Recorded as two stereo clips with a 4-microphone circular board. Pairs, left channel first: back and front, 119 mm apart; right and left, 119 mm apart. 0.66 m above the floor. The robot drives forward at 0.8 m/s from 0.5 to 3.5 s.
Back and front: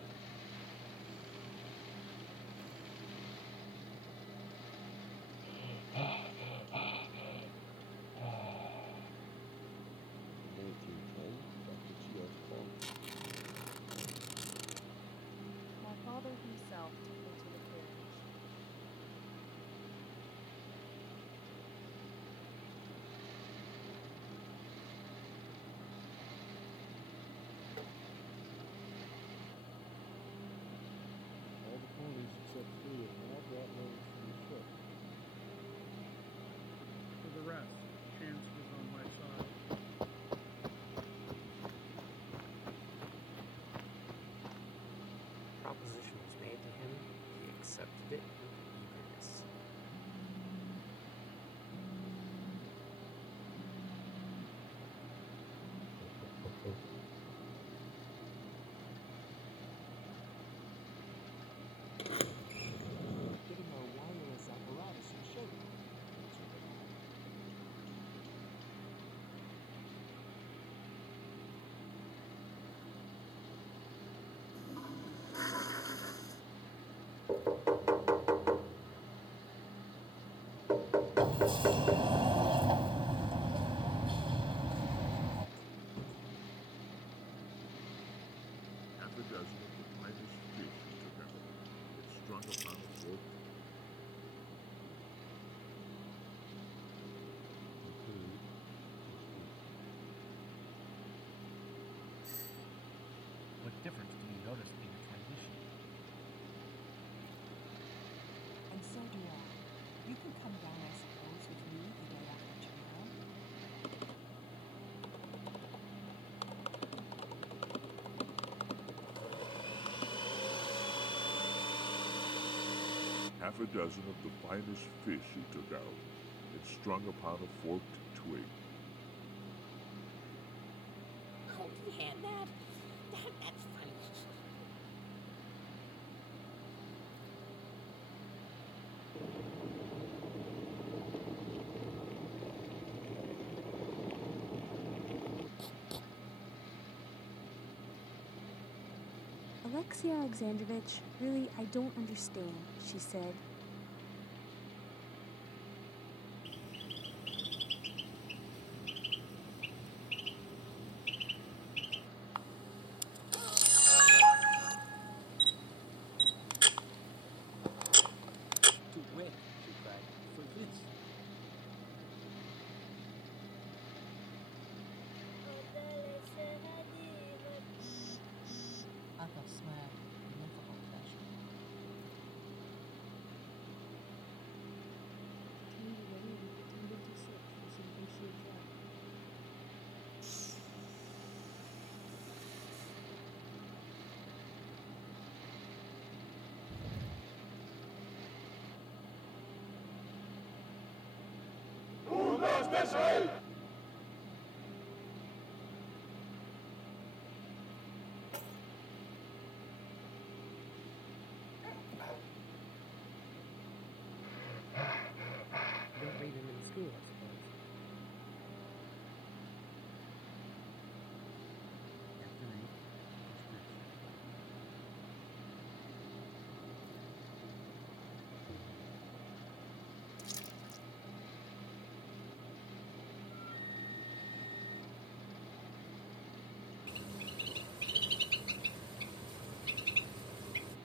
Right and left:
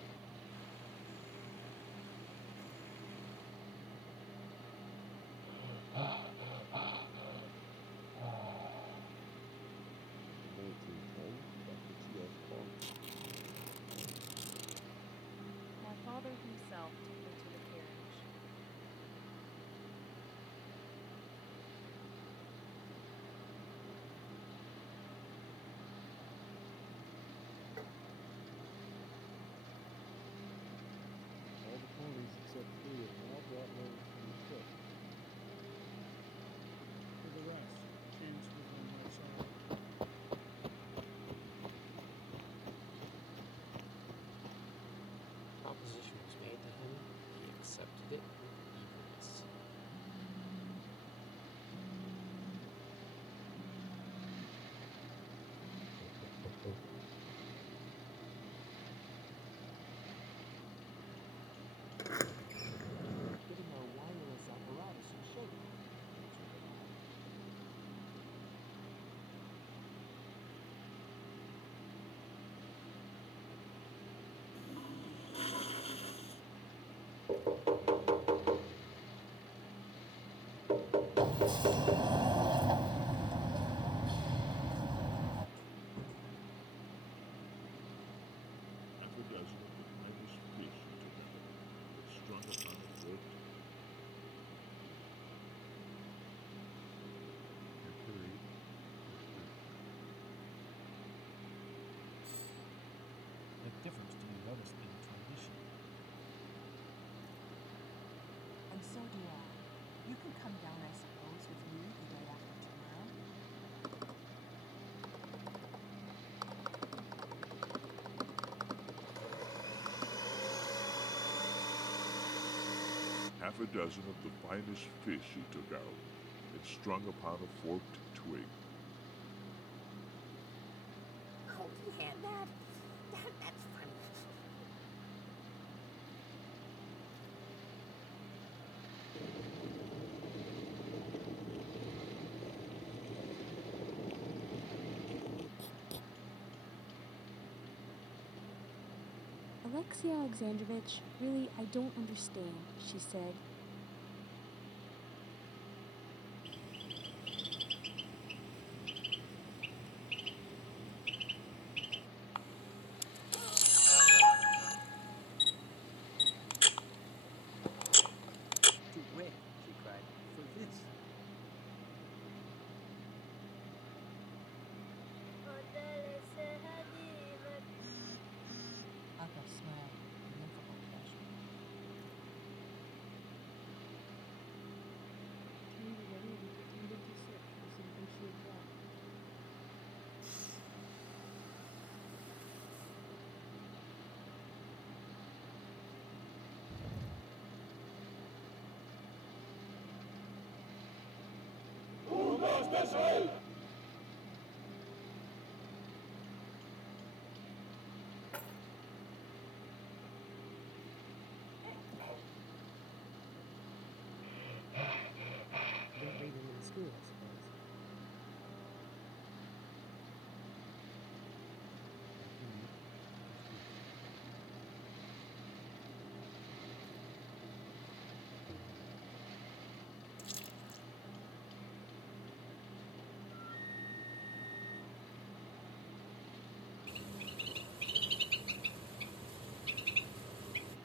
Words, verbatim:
My father himself took me to the carriage. All the ponies except three have now brought loads from the ship. For the rest, chance was on my side. Proposition was made to him, he accepted it with eagerness. Getting our wireless apparatus in shape. Half a dozen of the finest juices together, it strung upon its rope. The third was deep. What difference do you notice in the transition? And so do I. You can come down, I suppose, with me the day after tomorrow. Half a dozen of the finest fish he took out and strung upon a forked twig. Oh, yeah, that, that that's funny. Alexey Alexandrovich, really, I don't understand, she said. To where? She cried. For this. Other smiled with ineffable pleasure. Tenderly, he pretended to sit in some concealed gap. Don't leave him in school, I suppose.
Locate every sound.
5.4 s breathing: 145° left
10.4 s a man speaking: 145° left
12.8 s tearing paper: 95° left
15.8 s a woman speaking: 170° left
27.8 s tapping: 40° left
31.6 s a man speaking: 145° right
37.2 s a man speaking: 105° left
39.0 s running footsteps: 40° left; by 44.6 s 85° left
45.6 s a man speaking: 115° right
49.9 s a phone buzzing: 160° right
56.0 s laughter: 125° right
62.0 s a sliding door: 150° right
63.5 s a man speaking: 140° left
74.5 s a toilet flushing: 120° right
77.3 s knocking: 65° left
81.2 s a sliding door: 45° left
85.6 s a rattle: 135° left
89.0 s a man speaking: 110° left
92.4 s a splash: 90° left
97.8 s a man speaking: 170° right
102.2 s a doorbell: 60° left
103.6 s a man speaking: 75° left
108.7 s a woman speaking: 150° right
113.8 s typing on a keyboard: 150° left
119.1 s a blender: 140° right
123.4 s a man speaking: 10° left
131.5 s laughter: 30° left
139.2 s boiling: 100° right
145.6 s writing: 95° right
149.6 s a woman speaking: 125° left
156.4 s a bird: 175° left
162.3 s a camera shutter: 50° right
168.9 s a man speaking: 35° left
175.4 s singing: 175° left
177.8 s a phone buzzing: 165° left
179.2 s a woman speaking: 45° left
185.6 s a woman speaking: 170° right
190.2 s breathing: 15° left
202.1 s a shout: 95° left
208.3 s keys jangling: 10° right
211.6 s a sneeze: 120° left
214.2 s breathing: 120° left
215.9 s a man speaking: 105° left
222.2 s a man speaking: 115° left
228.5 s tapping: 170° right
230.2 s a splash: 125° right
233.2 s a flute: 140° right
236.9 s a bird: 50° left